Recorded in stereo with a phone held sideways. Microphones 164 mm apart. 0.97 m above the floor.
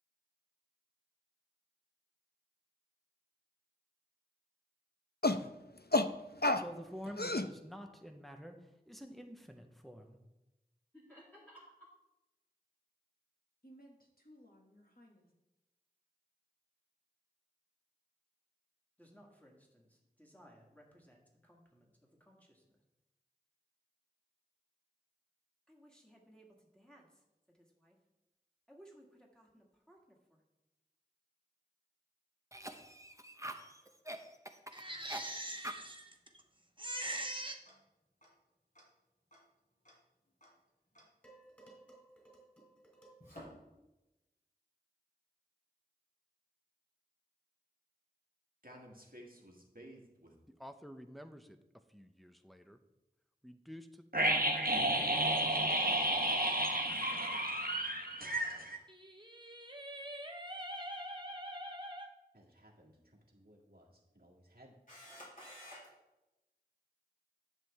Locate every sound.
5.2 s a shout: 75° left (ahead or behind), 0.6 m
6.6 s a man speaking: centre (ahead or behind), 0.8 m
10.9 s laughter: 10° left (ahead or behind), 2.5 m
13.6 s a woman speaking: 65° left (ahead or behind), 1.8 m
19.0 s a man speaking: 10° left (ahead or behind), 1.8 m
25.7 s a woman speaking: 5° left (ahead or behind), 1.7 m
32.5 s a cough: 20° right (ahead or behind), 0.7 m
34.7 s a baby crying: 30° right (ahead or behind), 0.8 m
37.6 s ticking: 55° left (ahead or behind), 2.5 m
41.2 s dishes clattering: 10° left (ahead or behind), 3 m
43.2 s a thud: 65° left (ahead or behind), 5.5 m
48.6 s a man speaking: 60° right (ahead or behind), 1.7 m
50.5 s a man speaking: centre (ahead or behind), 0.6 m
54.1 s a scream: 65° right (ahead or behind), 1.3 m
58.9 s singing: 30° right (ahead or behind), 0.9 m
62.3 s a man speaking: 65° right (ahead or behind), 1.9 m
64.9 s a camera shutter: 55° left (ahead or behind), 3 m